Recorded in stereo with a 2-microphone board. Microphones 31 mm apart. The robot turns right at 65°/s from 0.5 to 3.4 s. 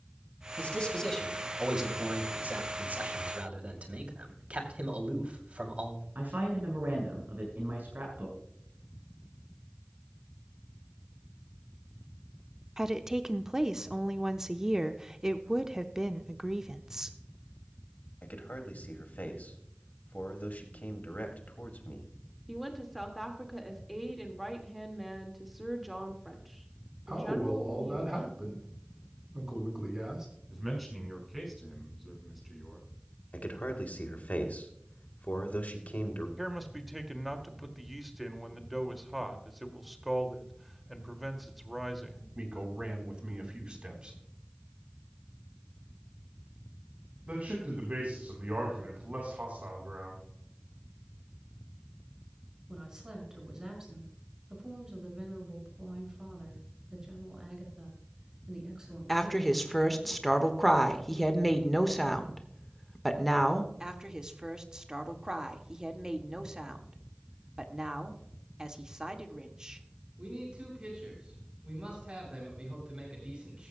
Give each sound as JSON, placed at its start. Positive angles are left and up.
{"t": 0.6, "sound": "a man speaking", "azimuth_deg": 130, "distance_m": 2.5}
{"t": 6.2, "sound": "a woman speaking", "side_deg": -80, "distance_m": 7.5}
{"t": 12.8, "sound": "a woman speaking", "side_deg": -15, "distance_m": 0.7}
{"t": 18.2, "sound": "a man speaking", "side_deg": 55, "distance_m": 2.0}
{"t": 22.5, "sound": "a woman speaking", "side_deg": -5, "distance_m": 1.3}
{"t": 27.1, "sound": "a man speaking", "side_deg": -15, "distance_m": 3.5}
{"t": 30.5, "sound": "a man speaking", "side_deg": -5, "distance_m": 6.0}
{"t": 33.3, "sound": "a man speaking", "side_deg": 55, "distance_m": 2.0}
{"t": 36.4, "sound": "a man speaking", "side_deg": -5, "distance_m": 1.7}
{"t": 42.4, "sound": "a man speaking", "side_deg": -35, "distance_m": 3.0}
{"t": 47.3, "sound": "a man speaking", "side_deg": -55, "distance_m": 3.0}
{"t": 52.7, "sound": "a woman speaking", "side_deg": -20, "distance_m": 5.5}
{"t": 59.1, "sound": "a woman speaking", "side_deg": 0, "distance_m": 1.1}
{"t": 63.8, "sound": "a woman speaking", "side_deg": -25, "distance_m": 1.2}
{"t": 70.2, "sound": "a man speaking", "side_deg": -35, "distance_m": 6.5}